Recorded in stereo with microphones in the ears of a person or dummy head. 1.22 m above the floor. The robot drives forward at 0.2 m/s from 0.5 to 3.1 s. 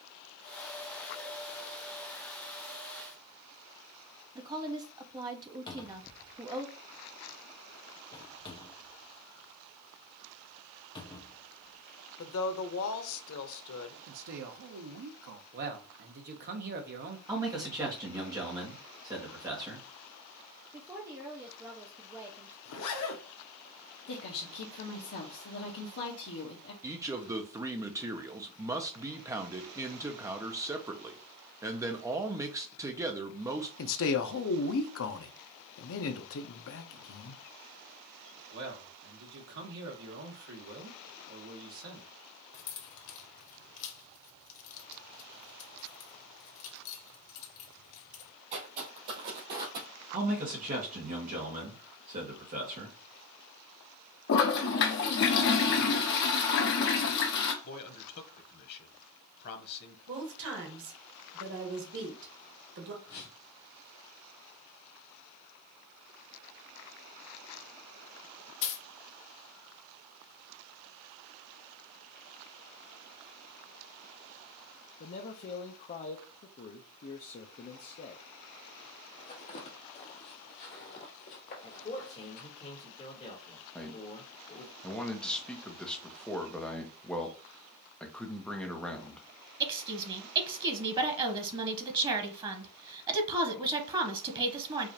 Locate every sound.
4.3 s a woman speaking: 15° right (ahead or behind), 0.6 m
5.7 s a cupboard door: 25° left (ahead or behind), 0.6 m
12.2 s a woman speaking: 65° left (ahead or behind), 0.7 m
14.1 s a man speaking: 65° right (ahead or behind), 0.6 m
15.5 s a man speaking: 45° right (ahead or behind), 0.8 m
17.3 s a man speaking: 15° right (ahead or behind), 1.1 m
20.7 s a woman speaking: 10° right (ahead or behind), 0.5 m
22.6 s a zipper: 75° left (ahead or behind), 0.9 m
24.1 s a woman speaking: 65° left (ahead or behind), 0.9 m
26.8 s a man speaking: 10° right (ahead or behind), 0.6 m
33.8 s a man speaking: 75° left (ahead or behind), 0.6 m
38.5 s a man speaking: 60° right (ahead or behind), 1.1 m
42.5 s keys jangling: 70° left (ahead or behind), 0.8 m
48.5 s footsteps: 45° right (ahead or behind), 1.7 m; by 49.9 s 40° right (ahead or behind), 1.8 m
50.1 s a man speaking: 30° right (ahead or behind), 1.0 m
54.3 s a toilet flushing: 55° left (ahead or behind), 0.8 m
57.6 s a man speaking: 45° left (ahead or behind), 0.8 m
60.1 s a woman speaking: 60° right (ahead or behind), 1.0 m
63.0 s a whoosh: 45° left (ahead or behind), 1.3 m
68.6 s a dropped coin: 60° left (ahead or behind), 1.1 m
75.0 s a man speaking: 45° left (ahead or behind), 0.5 m
79.2 s footsteps: 35° left (ahead or behind), 2 m; by 82.5 s 40° left (ahead or behind), 1.6 m
81.6 s a man speaking: 35° left (ahead or behind), 1.6 m
83.8 s a man speaking: 10° left (ahead or behind), 0.8 m
89.6 s a woman speaking: 30° right (ahead or behind), 0.6 m